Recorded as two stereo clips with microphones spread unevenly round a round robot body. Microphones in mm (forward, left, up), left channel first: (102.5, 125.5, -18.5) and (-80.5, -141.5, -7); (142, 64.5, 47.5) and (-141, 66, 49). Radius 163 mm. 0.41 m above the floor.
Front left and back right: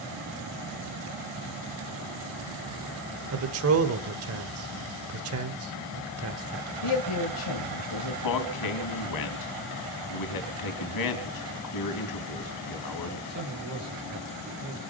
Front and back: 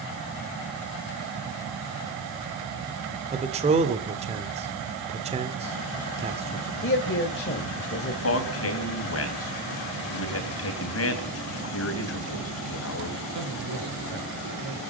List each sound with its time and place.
3.3 s a man speaking: 125° right, 1.5 m
6.8 s a man speaking: 50° left, 1.7 m
8.2 s a man speaking: 35° left, 3.5 m
13.3 s a man speaking: 170° right, 8 m